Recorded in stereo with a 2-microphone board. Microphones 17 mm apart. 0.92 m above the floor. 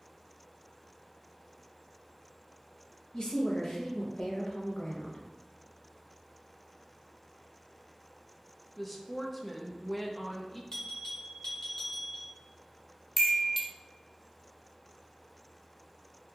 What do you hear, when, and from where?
3.1 s a woman speaking: 45° left (ahead or behind), 0.8 m
8.8 s a woman speaking: centre (ahead or behind), 0.6 m
10.7 s a bell: 45° left (ahead or behind), 1.5 m
13.2 s a chime: centre (ahead or behind), 0.6 m